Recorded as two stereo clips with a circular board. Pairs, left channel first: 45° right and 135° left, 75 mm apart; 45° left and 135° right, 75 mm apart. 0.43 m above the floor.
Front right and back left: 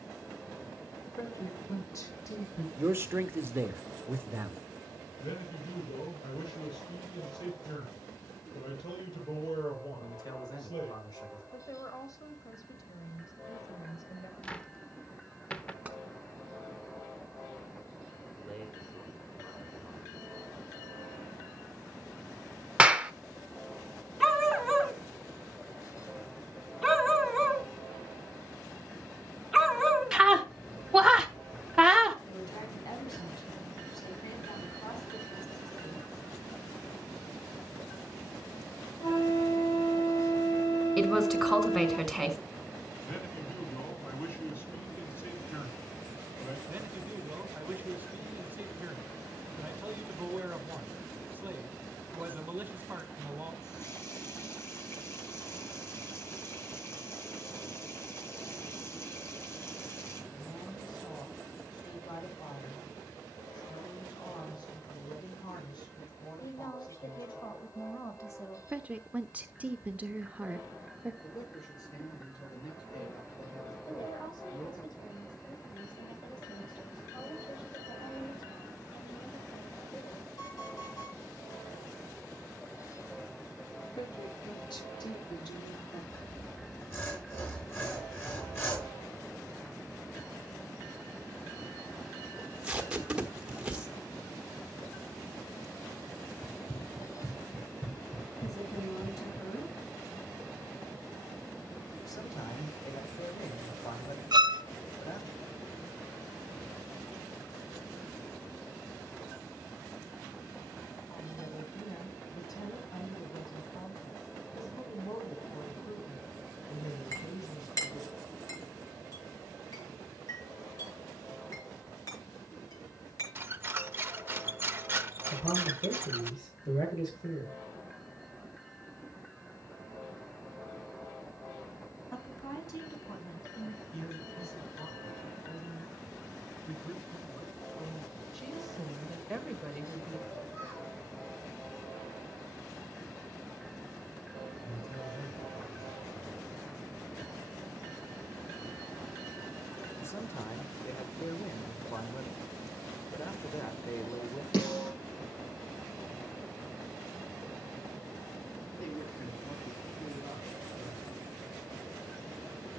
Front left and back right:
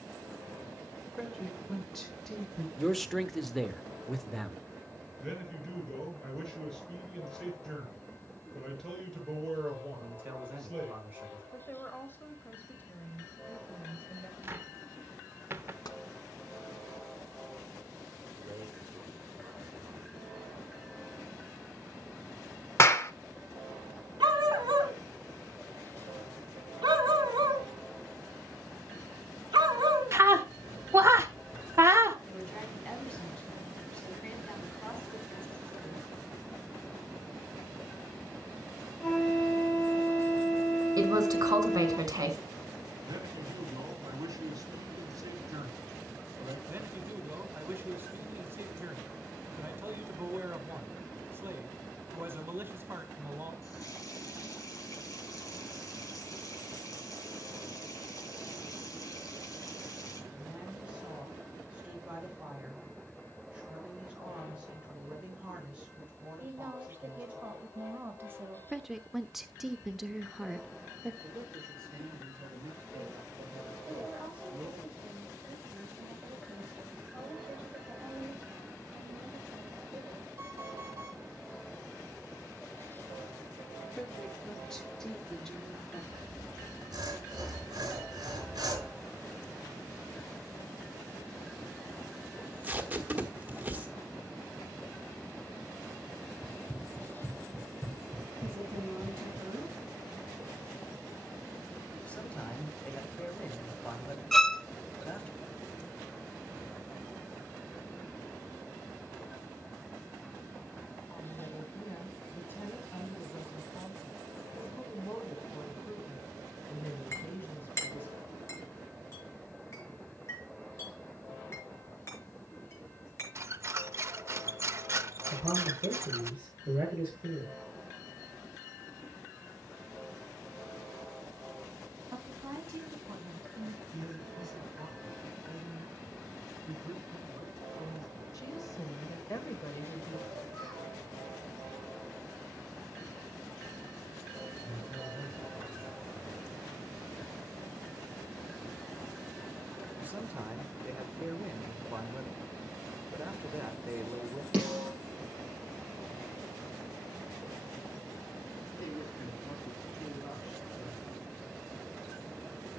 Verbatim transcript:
Your strength is there with valor. Then if you do go, I wish you a speedy and safe journey. But I tell you to beware of one. But there were also Presbyterians, Lutherans, and Methodists. It was to cultivate her taste. Then if you do go, I wish you a speedy and safe journey. Then if you do go, I wish you a speedy and safe journey. But I tell you to beware of one, slave, who has a malicious heart and a long... The man he saw stood by the fire, swinging his arms into a living harness with four He acknowledged that he had fought with Marat to settle. Frederick went too deep into her heart. The liquor should stand until the next day after the head is cold. There were also Presbyterians, Lutherans, and Methodist ministers. All in favor that the Helena count had more recorded by liquor. Frederick went too deep into her heart. Does it belong to her? Sometimes they got clear ring in the front, but but after on the other hand, Lieutenant Underwood was incompetent. His whole motive for improvement and many reasons for this. Upon the first of these, the record is clear. A proprietary department in the... He has a piece of property he calls a nephew, with which his wife claims he... She assumed that everybody would be... And tells her to find that friend. Sometime they had fair wind and fine weather, but after that they lay with... They were confronted with eager rush against...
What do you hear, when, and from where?
1.2 s a woman speaking: 40° right, 1.8 m
2.8 s a man speaking: 130° left, 1.0 m
5.2 s a man speaking: 40° right, 6 m
9.9 s a man speaking: 70° right, 3.5 m
11.5 s a woman speaking: 15° right, 1.6 m
14.4 s a cupboard door: 110° right, 0.7 m
15.8 s tapping: 65° left, 1.1 m
18.4 s a man speaking: 125° right, 1.7 m
22.8 s a clap: 70° left, 0.7 m
24.2 s a dog barking: 135° right, 1.2 m
30.1 s a scream: 150° right, 1.2 m
32.2 s a woman speaking: 30° right, 4.5 m
39.0 s a flute: 35° right, 2.5 m
41.0 s a woman speaking: 130° right, 2.5 m
43.0 s a man speaking: 100° right, 2.5 m
46.7 s a man speaking: 175° right, 1.5 m
53.6 s a running tap: 5° left, 2.5 m
60.3 s a woman speaking: 65° right, 6.5 m
66.4 s a woman speaking: 80° right, 1.7 m
68.7 s a woman speaking: 145° left, 0.9 m
71.2 s a man speaking: 80° right, 6.5 m
73.9 s a woman speaking: 65° right, 8.5 m
80.4 s an alarm clock: 85° right, 8 m
84.0 s a woman speaking: 40° right, 6 m
86.1 s sawing: 105° right, 4.5 m
92.4 s tape being pulled: 170° right, 1.3 m
96.4 s running footsteps: 5° right, 4.5 m; by 99.4 s 10° left, 5.5 m
98.4 s a woman speaking: 80° right, 6.5 m
102.0 s a man speaking: 25° right, 2.5 m
104.3 s a violin: 130° left, 0.5 m
111.1 s a woman speaking: 15° right, 3.5 m
117.1 s a clink: 5° right, 5 m
123.3 s a squeak: 175° right, 0.5 m
125.3 s a man speaking: 75° right, 9 m
132.1 s a woman speaking: 85° right, 3.5 m
133.9 s a man speaking: 100° right, 6.5 m
138.3 s a woman speaking: 50° left, 1.8 m
140.3 s a child speaking: 100° right, 6 m
144.6 s a man speaking: 15° right, 5.5 m
150.0 s a man speaking: 80° right, 1.2 m
154.5 s a snare drum: 65° right, 6.5 m
158.8 s a man speaking: straight ahead, 5.5 m